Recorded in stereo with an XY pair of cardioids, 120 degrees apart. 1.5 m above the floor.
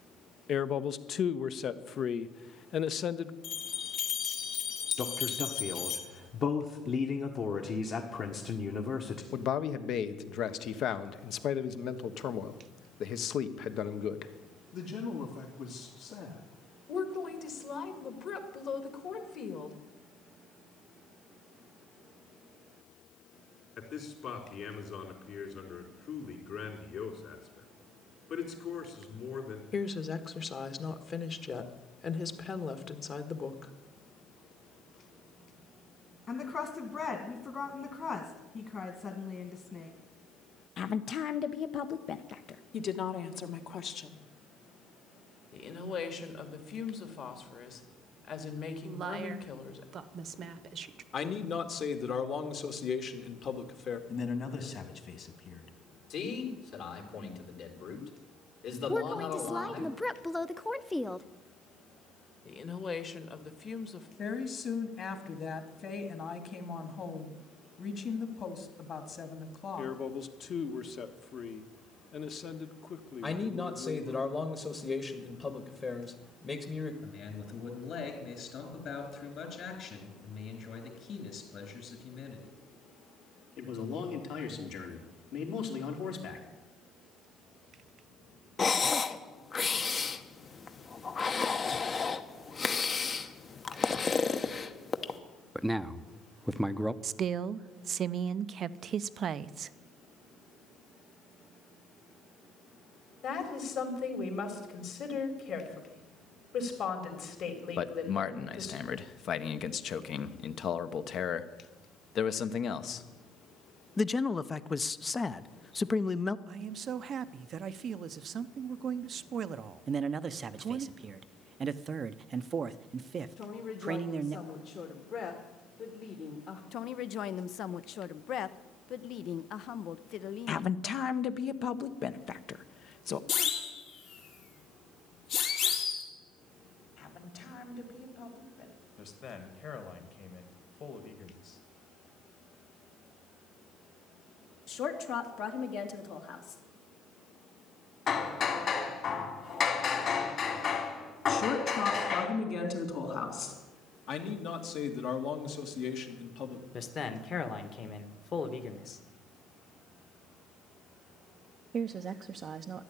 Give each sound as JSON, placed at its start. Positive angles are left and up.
{"t": 0.5, "sound": "a man speaking", "azimuth_deg": 50, "distance_m": 0.9}
{"t": 3.4, "sound": "a bell", "azimuth_deg": 65, "distance_m": 3.0}
{"t": 5.0, "sound": "a man speaking", "azimuth_deg": 40, "distance_m": 1.5}
{"t": 9.3, "sound": "a man speaking", "azimuth_deg": 60, "distance_m": 1.2}
{"t": 14.7, "sound": "a man speaking", "azimuth_deg": 70, "distance_m": 3.0}
{"t": 16.9, "sound": "a woman speaking", "azimuth_deg": 50, "distance_m": 2.5}
{"t": 23.8, "sound": "a man speaking", "azimuth_deg": 50, "distance_m": 4.0}
{"t": 29.7, "sound": "a woman speaking", "azimuth_deg": 35, "distance_m": 1.5}
{"t": 36.3, "sound": "a woman speaking", "azimuth_deg": 30, "distance_m": 2.0}
{"t": 40.8, "sound": "a woman speaking", "azimuth_deg": 50, "distance_m": 0.8}
{"t": 42.7, "sound": "a woman speaking", "azimuth_deg": 50, "distance_m": 1.6}
{"t": 45.5, "sound": "a woman speaking", "azimuth_deg": 45, "distance_m": 2.0}
{"t": 48.8, "sound": "a woman speaking", "azimuth_deg": -55, "distance_m": 1.0}
{"t": 51.1, "sound": "a man speaking", "azimuth_deg": 45, "distance_m": 1.8}
{"t": 54.1, "sound": "a man speaking", "azimuth_deg": 45, "distance_m": 2.5}
{"t": 56.1, "sound": "a man speaking", "azimuth_deg": 65, "distance_m": 3.5}
{"t": 58.9, "sound": "a woman speaking", "azimuth_deg": 5, "distance_m": 0.7}
{"t": 62.5, "sound": "a woman speaking", "azimuth_deg": 30, "distance_m": 1.6}
{"t": 64.2, "sound": "a woman speaking", "azimuth_deg": 40, "distance_m": 2.5}
{"t": 69.8, "sound": "a man speaking", "azimuth_deg": 45, "distance_m": 1.4}
{"t": 73.2, "sound": "a man speaking", "azimuth_deg": 25, "distance_m": 1.5}
{"t": 77.0, "sound": "a man speaking", "azimuth_deg": 50, "distance_m": 4.5}
{"t": 83.6, "sound": "a man speaking", "azimuth_deg": 70, "distance_m": 3.5}
{"t": 88.6, "sound": "breathing", "azimuth_deg": 30, "distance_m": 0.9}
{"t": 95.5, "sound": "a man speaking", "azimuth_deg": -10, "distance_m": 0.7}
{"t": 97.0, "sound": "a woman speaking", "azimuth_deg": -50, "distance_m": 0.5}
{"t": 103.2, "sound": "a woman speaking", "azimuth_deg": 55, "distance_m": 3.5}
{"t": 107.8, "sound": "a man speaking", "azimuth_deg": 50, "distance_m": 1.0}
{"t": 114.0, "sound": "a man speaking", "azimuth_deg": 20, "distance_m": 0.6}
{"t": 116.5, "sound": "a man speaking", "azimuth_deg": -55, "distance_m": 0.7}
{"t": 119.9, "sound": "a man speaking", "azimuth_deg": -40, "distance_m": 0.7}
{"t": 123.4, "sound": "a woman speaking", "azimuth_deg": 45, "distance_m": 2.0}
{"t": 126.7, "sound": "a woman speaking", "azimuth_deg": 55, "distance_m": 0.7}
{"t": 130.5, "sound": "a woman speaking", "azimuth_deg": 50, "distance_m": 0.8}
{"t": 133.3, "sound": "a siren", "azimuth_deg": 70, "distance_m": 3.5}
{"t": 137.0, "sound": "a woman speaking", "azimuth_deg": 55, "distance_m": 4.0}
{"t": 139.0, "sound": "a man speaking", "azimuth_deg": 45, "distance_m": 2.5}
{"t": 144.7, "sound": "a woman speaking", "azimuth_deg": 65, "distance_m": 2.5}
{"t": 148.1, "sound": "hammering", "azimuth_deg": 45, "distance_m": 3.0}
{"t": 151.3, "sound": "a woman speaking", "azimuth_deg": 50, "distance_m": 4.0}
{"t": 154.1, "sound": "a man speaking", "azimuth_deg": 65, "distance_m": 2.5}
{"t": 156.7, "sound": "a man speaking", "azimuth_deg": 40, "distance_m": 1.6}
{"t": 161.7, "sound": "a woman speaking", "azimuth_deg": -50, "distance_m": 0.6}